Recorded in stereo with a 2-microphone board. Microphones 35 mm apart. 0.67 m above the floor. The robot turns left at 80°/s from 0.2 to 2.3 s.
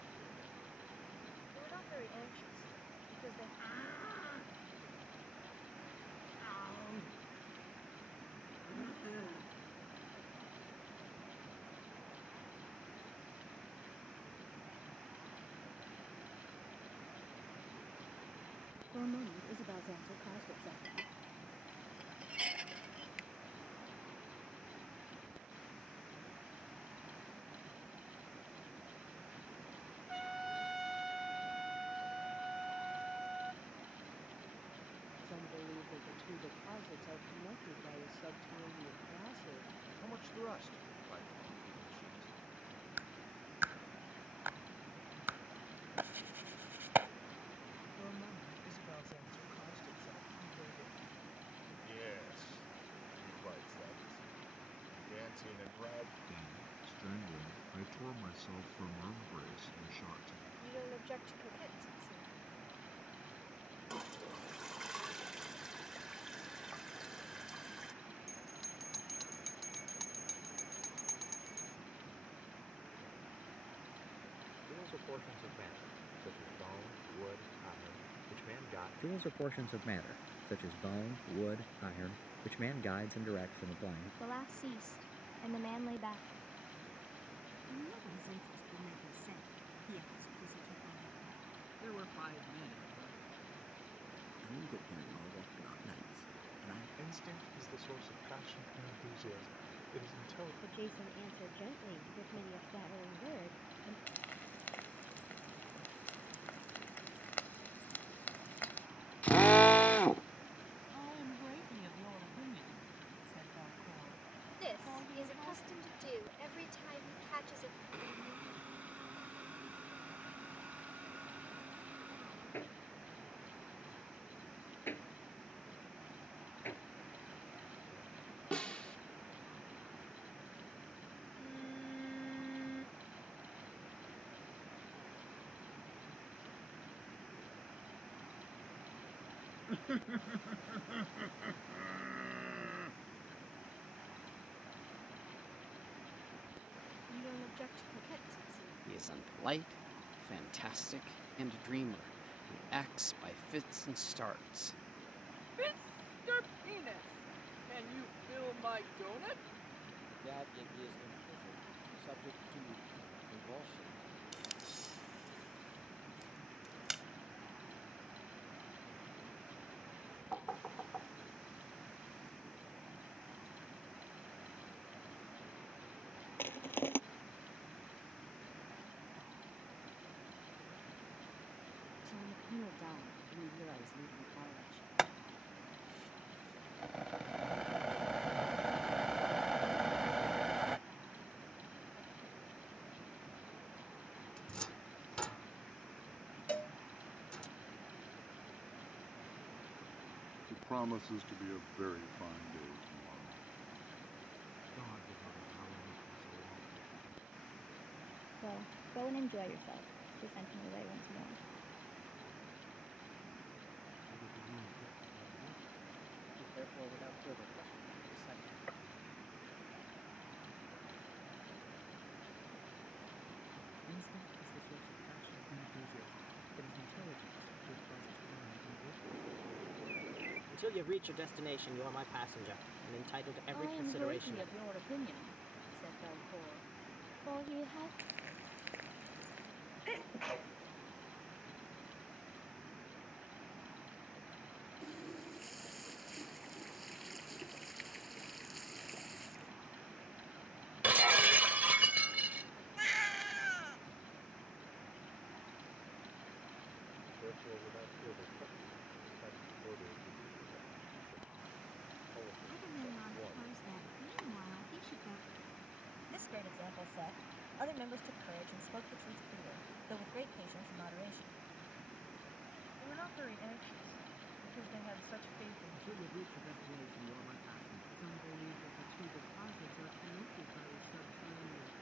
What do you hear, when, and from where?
1.6 s a woman speaking: 90° left; by 3.5 s 30° left
3.6 s a shout: 65° left (ahead or behind)
18.9 s a woman speaking: 45° right (ahead or behind)
20.9 s dishes clattering: 30° right (ahead or behind)
23.2 s a finger snap: 20° right (ahead or behind)
30.1 s a trumpet: 5° right (ahead or behind)
35.2 s a woman speaking: 5° left (ahead or behind)
40.0 s a man speaking: 15° left (ahead or behind)
43.0 s a clap: 80° right
48.0 s a woman speaking: 25° left (ahead or behind)
51.8 s a man speaking: 25° left (ahead or behind)
56.3 s a man speaking: 5° left (ahead or behind)
60.6 s a woman speaking: 10° right (ahead or behind)
63.9 s a toilet flushing: 15° right (ahead or behind)
68.3 s a bell: 5° left (ahead or behind)
74.7 s a man speaking: 50° right (ahead or behind)
79.0 s a man speaking: 85° left
84.2 s a woman speaking: 25° left (ahead or behind)
87.7 s a woman speaking: 65° right (ahead or behind)
91.8 s a man speaking: 5° left (ahead or behind)
94.4 s a man speaking: 20° right (ahead or behind)
97.0 s a man speaking: 15° right (ahead or behind)
100.6 s a woman speaking: 60° left (ahead or behind)
104.1 s frying: 65° left (ahead or behind)
109.2 s a drill: 50° left (ahead or behind)
110.9 s a woman speaking: 25° right (ahead or behind)
114.6 s a woman speaking: 20° left (ahead or behind)
117.9 s a blender: 50° right (ahead or behind)
122.5 s hammering: 85° left
128.5 s a snare drum: 30° left (ahead or behind)
131.4 s a violin: 20° left (ahead or behind)
139.7 s laughter: 20° right (ahead or behind)
147.1 s a woman speaking: 5° left (ahead or behind)
148.9 s a man speaking: 20° right (ahead or behind)
155.6 s a shout: 60° right (ahead or behind)
160.1 s a man speaking: 25° right (ahead or behind)
164.3 s tape being pulled: 5° right (ahead or behind)
170.3 s knocking: 15° left (ahead or behind)
176.4 s crushing: 85° left
182.1 s a woman speaking: 15° right (ahead or behind)
185.0 s boiling: 15° right (ahead or behind)
194.4 s a cupboard door: 25° left (ahead or behind)
196.5 s a cowbell: 40° left (ahead or behind)
200.5 s a man speaking: 25° right (ahead or behind)
204.8 s a man speaking: 10° left (ahead or behind)
208.4 s a woman speaking: 65° left (ahead or behind)
214.1 s a man speaking: 50° right (ahead or behind)
216.6 s a man speaking: 20° right (ahead or behind)
218.7 s a gunshot: 50° left (ahead or behind)
223.9 s a man speaking: 80° left
229.0 s a bird: 85° right
230.5 s a man speaking: 65° right (ahead or behind)
233.5 s a woman speaking: 10° left (ahead or behind)
238.0 s frying: 65° right (ahead or behind)
239.8 s a sneeze: 5° left (ahead or behind)
244.8 s a running tap: centre (ahead or behind)
250.8 s breaking glass: 60° right (ahead or behind)
252.8 s a baby crying: 5° left (ahead or behind)
257.2 s a man speaking: 55° right (ahead or behind)
262.5 s a woman speaking: 10° left (ahead or behind)
264.2 s boiling: 20° right (ahead or behind)
266.1 s a woman speaking: 75° right (ahead or behind)
272.8 s a woman speaking: 45° left (ahead or behind)
275.7 s a man speaking: 60° right (ahead or behind)
278.0 s a woman speaking: 50° left (ahead or behind)